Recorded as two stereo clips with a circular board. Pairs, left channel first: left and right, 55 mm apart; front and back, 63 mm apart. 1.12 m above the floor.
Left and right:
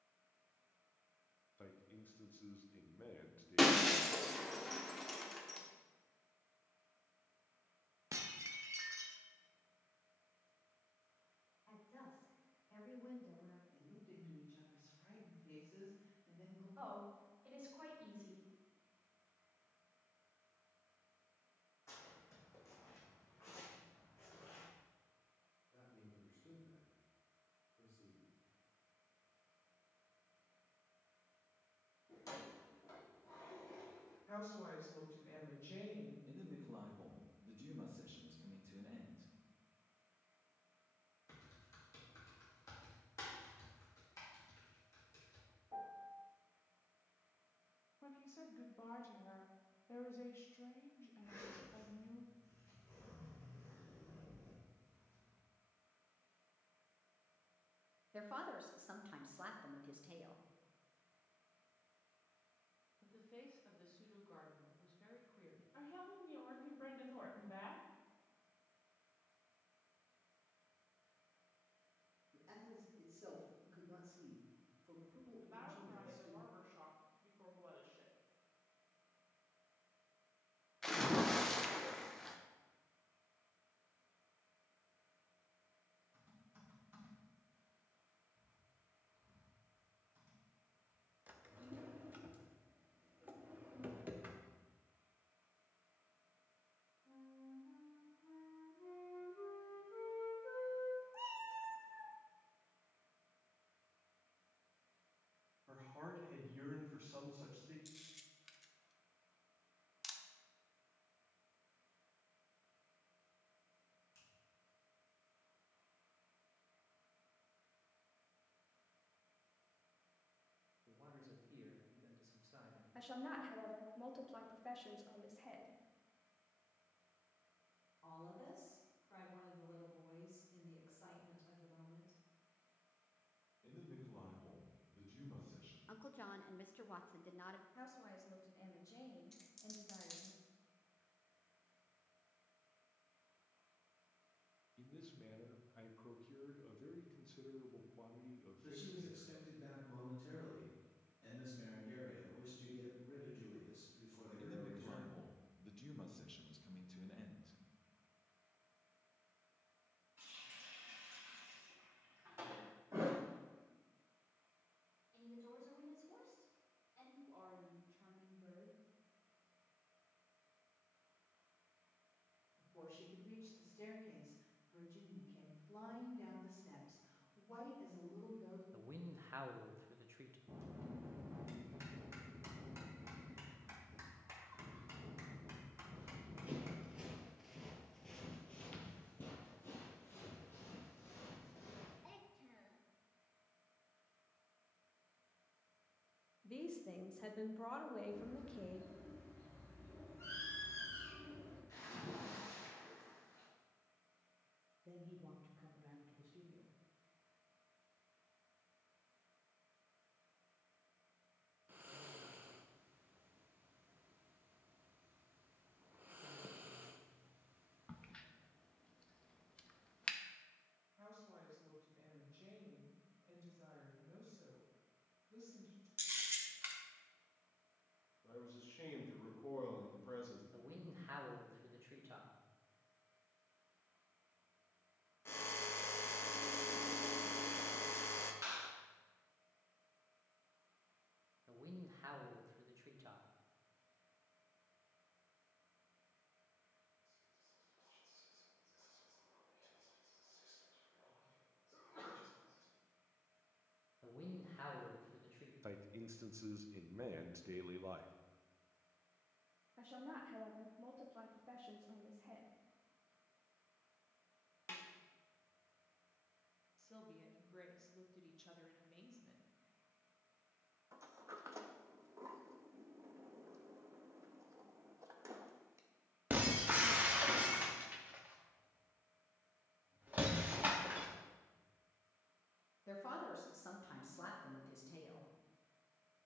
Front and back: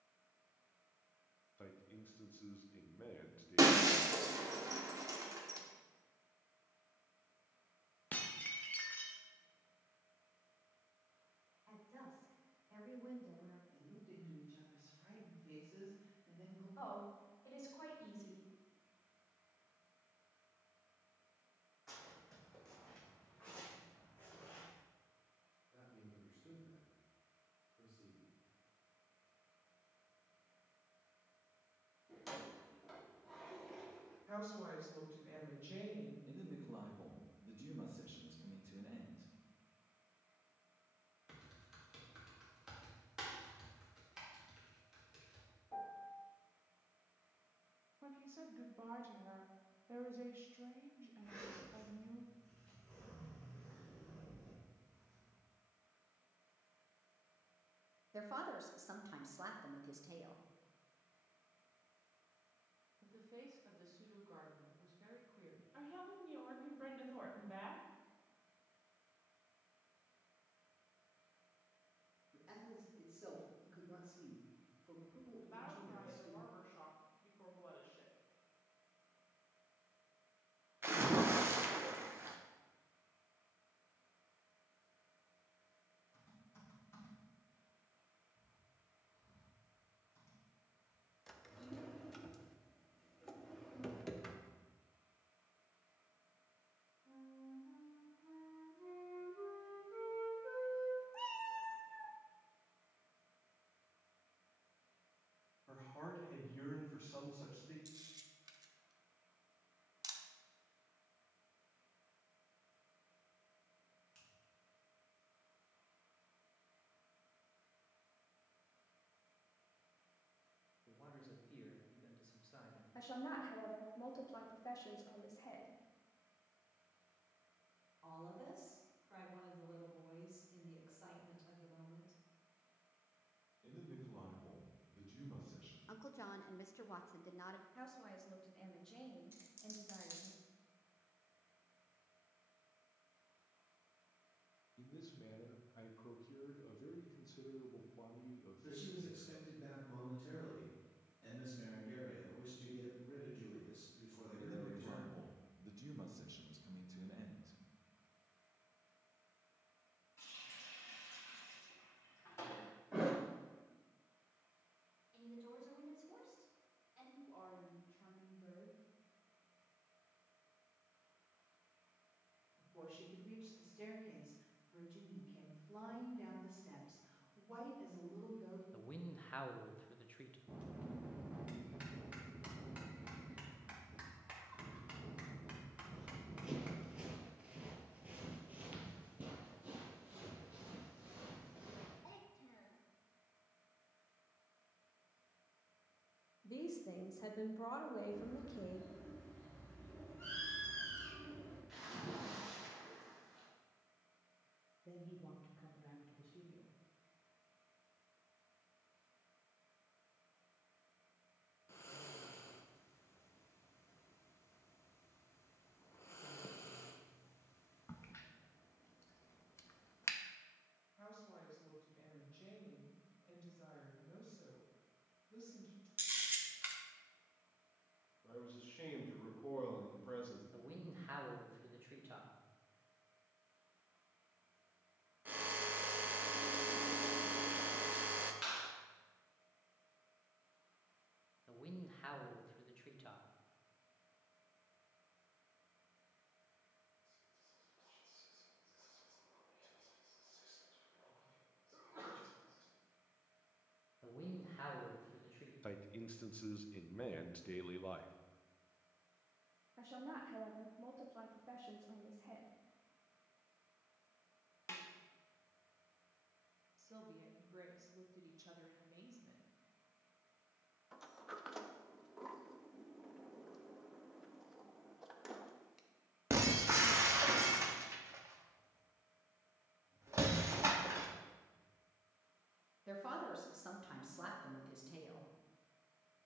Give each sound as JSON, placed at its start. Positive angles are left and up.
{"t": 1.6, "sound": "a man speaking", "azimuth_deg": 50, "distance_m": 0.7}
{"t": 3.6, "sound": "breaking glass", "azimuth_deg": 175, "distance_m": 1.0}
{"t": 8.1, "sound": "dishes clattering", "azimuth_deg": -65, "distance_m": 0.7}
{"t": 11.7, "sound": "a woman speaking", "azimuth_deg": 130, "distance_m": 3.5}
{"t": 13.7, "sound": "a woman speaking", "azimuth_deg": 130, "distance_m": 2.5}
{"t": 16.8, "sound": "a woman speaking", "azimuth_deg": -35, "distance_m": 3.0}
{"t": 21.9, "sound": "footsteps", "azimuth_deg": 90, "distance_m": 3.0}
{"t": 25.7, "sound": "a man speaking", "azimuth_deg": 110, "distance_m": 3.5}
{"t": 32.1, "sound": "keys jangling", "azimuth_deg": 90, "distance_m": 1.9}
{"t": 34.3, "sound": "a woman speaking", "azimuth_deg": 125, "distance_m": 3.5}
{"t": 36.3, "sound": "a man speaking", "azimuth_deg": -130, "distance_m": 1.4}
{"t": 41.3, "sound": "typing on a keyboard", "azimuth_deg": 100, "distance_m": 2.0}
{"t": 45.7, "sound": "a piano", "azimuth_deg": -65, "distance_m": 1.0}
{"t": 48.0, "sound": "a woman speaking", "azimuth_deg": 130, "distance_m": 1.2}
{"t": 51.2, "sound": "a zipper", "azimuth_deg": 80, "distance_m": 3.5}
{"t": 58.1, "sound": "a woman speaking", "azimuth_deg": -150, "distance_m": 0.9}
{"t": 63.0, "sound": "a woman speaking", "azimuth_deg": 155, "distance_m": 1.6}
{"t": 65.7, "sound": "a woman speaking", "azimuth_deg": 100, "distance_m": 2.5}
{"t": 72.3, "sound": "a man speaking", "azimuth_deg": -105, "distance_m": 2.0}
{"t": 75.4, "sound": "a woman speaking", "azimuth_deg": -55, "distance_m": 1.8}
{"t": 80.8, "sound": "a splash", "azimuth_deg": 170, "distance_m": 0.7}
{"t": 86.1, "sound": "typing on a keyboard", "azimuth_deg": -45, "distance_m": 2.0}
{"t": 91.3, "sound": "a drawer", "azimuth_deg": -80, "distance_m": 0.6}
{"t": 97.0, "sound": "a flute", "azimuth_deg": 110, "distance_m": 3.5}
{"t": 101.1, "sound": "a cat meowing", "azimuth_deg": -70, "distance_m": 0.6}
{"t": 105.7, "sound": "a man speaking", "azimuth_deg": -50, "distance_m": 2.5}
{"t": 107.8, "sound": "a camera shutter", "azimuth_deg": 180, "distance_m": 0.6}
{"t": 114.2, "sound": "a finger snap", "azimuth_deg": 75, "distance_m": 2.5}
{"t": 120.9, "sound": "a man speaking", "azimuth_deg": -70, "distance_m": 1.4}
{"t": 123.0, "sound": "a woman speaking", "azimuth_deg": -5, "distance_m": 1.2}
{"t": 128.0, "sound": "a woman speaking", "azimuth_deg": 105, "distance_m": 3.5}
{"t": 133.6, "sound": "a man speaking", "azimuth_deg": 105, "distance_m": 3.5}
{"t": 135.9, "sound": "a woman speaking", "azimuth_deg": 35, "distance_m": 0.6}
{"t": 137.8, "sound": "a woman speaking", "azimuth_deg": 80, "distance_m": 1.3}
{"t": 139.3, "sound": "a dropped coin", "azimuth_deg": 165, "distance_m": 0.7}
{"t": 144.8, "sound": "a man speaking", "azimuth_deg": 15, "distance_m": 0.9}
{"t": 148.6, "sound": "a man speaking", "azimuth_deg": 60, "distance_m": 2.0}
{"t": 154.4, "sound": "a man speaking", "azimuth_deg": 170, "distance_m": 0.9}
{"t": 160.2, "sound": "a running tap", "azimuth_deg": -45, "distance_m": 2.0}
{"t": 162.9, "sound": "a thud", "azimuth_deg": -100, "distance_m": 3.0}
{"t": 165.1, "sound": "a woman speaking", "azimuth_deg": 105, "distance_m": 3.5}
{"t": 167.2, "sound": "a woman speaking", "azimuth_deg": -60, "distance_m": 2.5}
{"t": 172.6, "sound": "a woman speaking", "azimuth_deg": 105, "distance_m": 3.5}
{"t": 178.7, "sound": "a man speaking", "azimuth_deg": -65, "distance_m": 0.6}
{"t": 180.5, "sound": "a bell", "azimuth_deg": -115, "distance_m": 1.1}
{"t": 185.8, "sound": "running footsteps", "azimuth_deg": -100, "distance_m": 1.4}
{"t": 192.0, "sound": "a child speaking", "azimuth_deg": -5, "distance_m": 0.9}
{"t": 196.4, "sound": "a woman speaking", "azimuth_deg": 15, "distance_m": 0.9}
{"t": 198.1, "sound": "a bird", "azimuth_deg": 65, "distance_m": 3.0}
{"t": 201.7, "sound": "a splash", "azimuth_deg": 95, "distance_m": 2.5}
{"t": 204.8, "sound": "a man speaking", "azimuth_deg": -65, "distance_m": 1.0}
{"t": 211.7, "sound": "snoring", "azimuth_deg": -40, "distance_m": 0.6}
{"t": 217.9, "sound": "a crack", "azimuth_deg": 25, "distance_m": 0.5}
{"t": 221.0, "sound": "a woman speaking", "azimuth_deg": -70, "distance_m": 3.0}
{"t": 226.0, "sound": "a camera shutter", "azimuth_deg": -125, "distance_m": 0.9}
{"t": 228.2, "sound": "a man speaking", "azimuth_deg": 65, "distance_m": 1.5}
{"t": 230.5, "sound": "a man speaking", "azimuth_deg": -125, "distance_m": 1.5}
{"t": 235.2, "sound": "a drill", "azimuth_deg": 120, "distance_m": 0.5}
{"t": 238.4, "sound": "a clap", "azimuth_deg": -95, "distance_m": 2.0}
{"t": 241.5, "sound": "a man speaking", "azimuth_deg": -75, "distance_m": 0.9}
{"t": 247.1, "sound": "whispering", "azimuth_deg": 70, "distance_m": 3.5}
{"t": 251.7, "sound": "a sneeze", "azimuth_deg": 130, "distance_m": 1.4}
{"t": 254.0, "sound": "a man speaking", "azimuth_deg": 45, "distance_m": 1.0}
{"t": 255.6, "sound": "a man speaking", "azimuth_deg": -70, "distance_m": 0.5}
{"t": 259.8, "sound": "a woman speaking", "azimuth_deg": -130, "distance_m": 0.8}
{"t": 264.7, "sound": "a snare drum", "azimuth_deg": 45, "distance_m": 0.9}
{"t": 266.8, "sound": "a woman speaking", "azimuth_deg": 170, "distance_m": 1.1}
{"t": 270.9, "sound": "a sliding door", "azimuth_deg": -95, "distance_m": 0.6}
{"t": 276.3, "sound": "breaking glass", "azimuth_deg": -140, "distance_m": 0.9}
{"t": 282.9, "sound": "a woman speaking", "azimuth_deg": 105, "distance_m": 1.0}